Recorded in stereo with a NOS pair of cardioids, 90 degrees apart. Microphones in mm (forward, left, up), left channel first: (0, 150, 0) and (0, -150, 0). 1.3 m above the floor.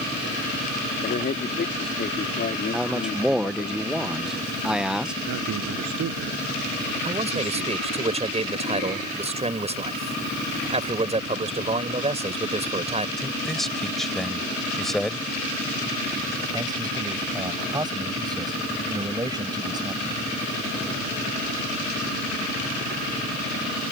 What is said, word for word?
But I had your pictures taken five minutes. How much more did you want? I asked. Not being understood. I once made a speech to which I gave the title, The Strenuous Life. Afterwards, I published a volume of essays with this for a title. Take this peach, then, she said. Questions belief cannot possibly exist in relation to this happening.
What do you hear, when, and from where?
1.0 s a man speaking: 35° left
2.7 s a man speaking: 5° right
5.3 s a man speaking: 65° right
7.0 s a man speaking: 20° right
13.2 s a man speaking: straight ahead
16.5 s a man speaking: 15° right